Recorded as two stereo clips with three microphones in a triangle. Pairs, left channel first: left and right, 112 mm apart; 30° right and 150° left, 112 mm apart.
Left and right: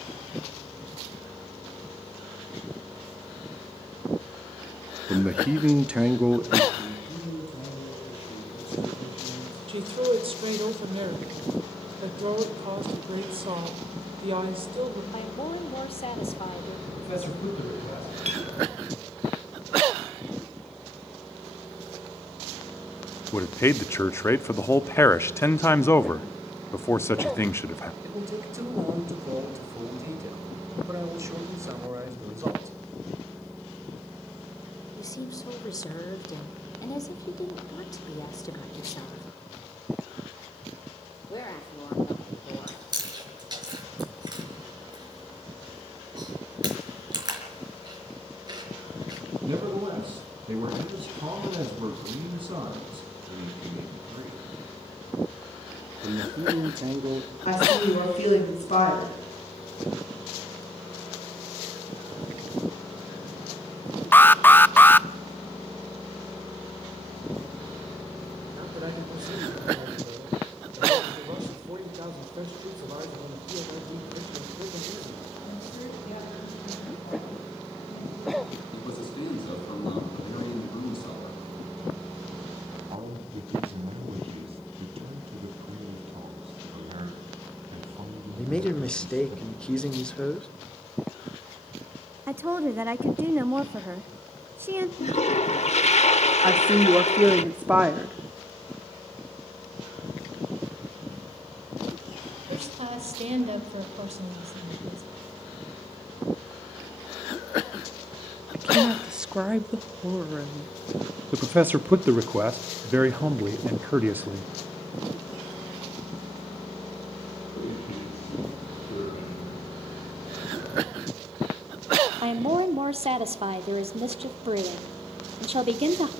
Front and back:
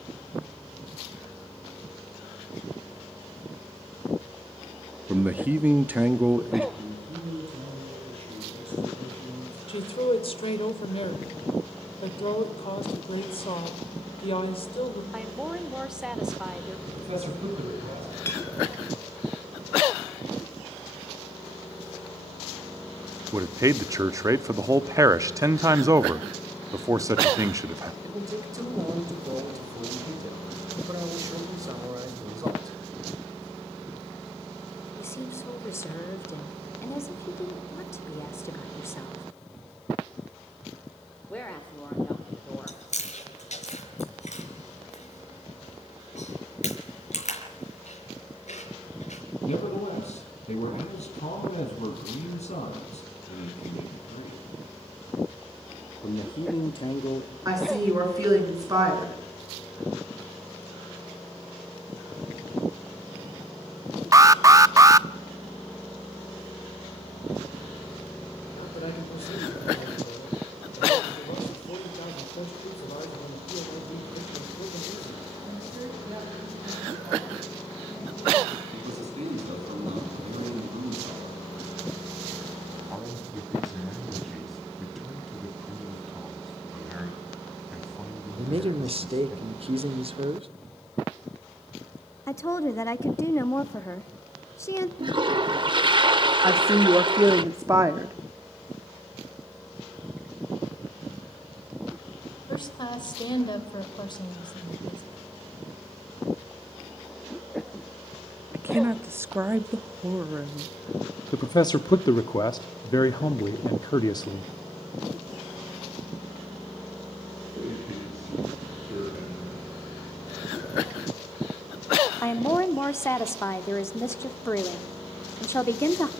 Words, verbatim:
From the heaving tangle. She threw it straight over Merrick, but though it caused a great sob, the eyes still were. I am more and more satisfied. Professor Cooper. Would have paid the church rate for the whole parish ten times over before such a thing should have happened. It will take too long to go into full detail, but I will shortly summarize the result. You seem so reserved and, and as if you didn't want to be asked about yourself. Whereas you are known for. Nevertheless, they were as common as were green suns. From the healing tangle. I see you are feeling inspired. Not that I can perceive it. forty thousand French troops arriving on the field every Christmas Christmas It was a speedy stuff from the early Blue Summer. All with these analogies return to the primitive talks of America and find you made a mistake in accusing these foes? I told her that I could do no more for her. She and I see you are feeling inspired. First class, stand up for a person like this. I cannot describe the horror of it. The professor put the request very humbly and courteously. I am more and more satisfied there is mischief brewing, and shall begin to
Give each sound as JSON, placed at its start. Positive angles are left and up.
{"t": 5.1, "sound": "a man speaking", "azimuth_deg": -155, "distance_m": 0.6}
{"t": 6.8, "sound": "a man speaking", "azimuth_deg": 120, "distance_m": 9.5}
{"t": 9.7, "sound": "a woman speaking", "azimuth_deg": -60, "distance_m": 2.5}
{"t": 15.1, "sound": "a woman speaking", "azimuth_deg": 65, "distance_m": 1.5}
{"t": 16.9, "sound": "a man speaking", "azimuth_deg": 120, "distance_m": 5.0}
{"t": 18.2, "sound": "a clink", "azimuth_deg": -100, "distance_m": 1.5}
{"t": 23.3, "sound": "a man speaking", "azimuth_deg": 130, "distance_m": 0.7}
{"t": 28.0, "sound": "a man speaking", "azimuth_deg": -150, "distance_m": 3.0}
{"t": 35.0, "sound": "a woman speaking", "azimuth_deg": 35, "distance_m": 1.7}
{"t": 41.3, "sound": "a woman speaking", "azimuth_deg": 45, "distance_m": 2.5}
{"t": 42.7, "sound": "chewing", "azimuth_deg": -35, "distance_m": 5.5}
{"t": 49.5, "sound": "a man speaking", "azimuth_deg": -45, "distance_m": 5.5}
{"t": 56.0, "sound": "a man speaking", "azimuth_deg": -55, "distance_m": 1.0}
{"t": 57.5, "sound": "a woman speaking", "azimuth_deg": 90, "distance_m": 9.0}
{"t": 64.1, "sound": "an alarm", "azimuth_deg": 140, "distance_m": 0.5}
{"t": 68.5, "sound": "a man speaking", "azimuth_deg": -45, "distance_m": 2.5}
{"t": 75.4, "sound": "a woman speaking", "azimuth_deg": 90, "distance_m": 5.0}
{"t": 78.7, "sound": "a man speaking", "azimuth_deg": 130, "distance_m": 8.0}
{"t": 82.9, "sound": "a man speaking", "azimuth_deg": -120, "distance_m": 4.0}
{"t": 88.4, "sound": "a man speaking", "azimuth_deg": 170, "distance_m": 1.1}
{"t": 92.3, "sound": "a woman speaking", "azimuth_deg": -50, "distance_m": 0.9}
{"t": 95.0, "sound": "a toilet flushing", "azimuth_deg": 105, "distance_m": 0.7}
{"t": 96.4, "sound": "a woman speaking", "azimuth_deg": -160, "distance_m": 0.8}
{"t": 102.5, "sound": "a woman speaking", "azimuth_deg": -75, "distance_m": 3.0}
{"t": 108.5, "sound": "a woman speaking", "azimuth_deg": -165, "distance_m": 0.7}
{"t": 111.3, "sound": "a man speaking", "azimuth_deg": -30, "distance_m": 0.6}
{"t": 117.5, "sound": "a man speaking", "azimuth_deg": 85, "distance_m": 9.5}
{"t": 122.2, "sound": "a woman speaking", "azimuth_deg": -95, "distance_m": 1.1}